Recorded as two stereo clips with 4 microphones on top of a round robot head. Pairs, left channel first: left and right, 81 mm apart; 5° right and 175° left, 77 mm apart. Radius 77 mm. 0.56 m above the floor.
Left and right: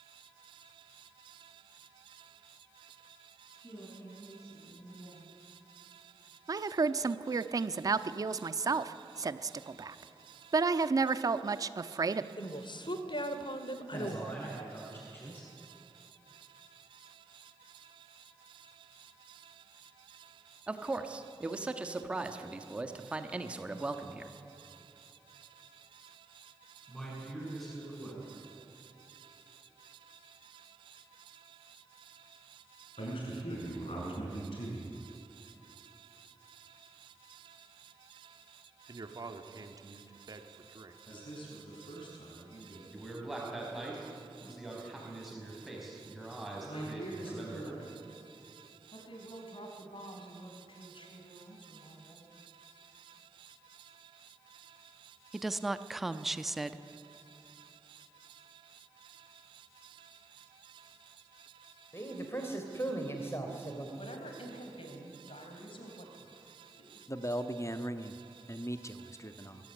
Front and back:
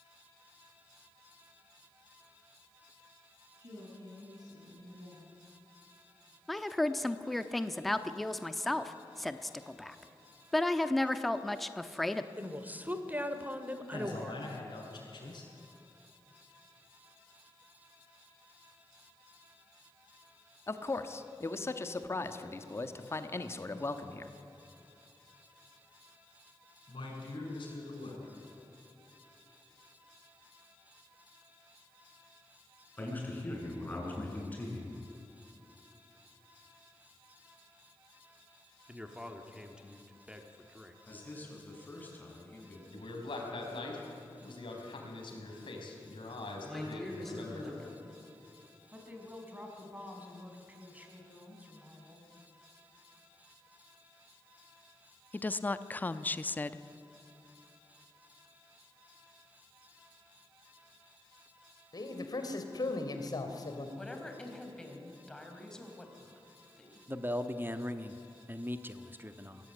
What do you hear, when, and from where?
3.6 s a woman speaking: 150° left, 5.5 m
6.5 s a woman speaking: 90° right, 0.9 m
12.4 s a woman speaking: 110° left, 1.8 m
13.9 s a man speaking: 20° left, 8 m
20.7 s a man speaking: 25° right, 1.4 m
26.9 s a man speaking: 5° left, 7.5 m
33.0 s a man speaking: 65° left, 7 m
38.9 s a man speaking: 105° right, 1.6 m
41.1 s a man speaking: 65° left, 6.5 m
42.9 s a man speaking: straight ahead, 5 m
46.6 s a man speaking: 85° left, 10 m
48.9 s a woman speaking: 105° left, 4.5 m
55.3 s a woman speaking: 5° right, 0.8 m
61.9 s a man speaking: 25° left, 3 m
64.0 s a woman speaking: 80° left, 3.5 m
67.1 s a man speaking: 125° left, 1.1 m